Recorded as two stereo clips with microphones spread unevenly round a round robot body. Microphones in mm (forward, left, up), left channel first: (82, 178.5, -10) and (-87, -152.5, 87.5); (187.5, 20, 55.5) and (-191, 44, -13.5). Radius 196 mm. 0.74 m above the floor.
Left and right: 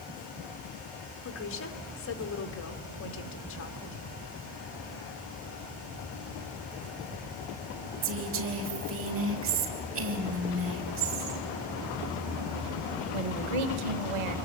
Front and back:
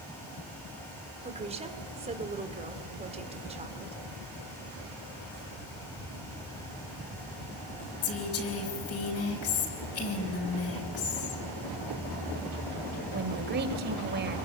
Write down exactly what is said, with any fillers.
Lucretia, said the little girl, pointing to the chocolate. D J Phoenix in the mix. When the green came wearing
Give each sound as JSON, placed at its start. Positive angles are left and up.
{"t": 1.2, "sound": "a woman speaking", "azimuth_deg": 110, "distance_m": 3.0}
{"t": 8.0, "sound": "a woman speaking", "azimuth_deg": -60, "distance_m": 4.5}
{"t": 13.1, "sound": "a woman speaking", "azimuth_deg": -120, "distance_m": 3.0}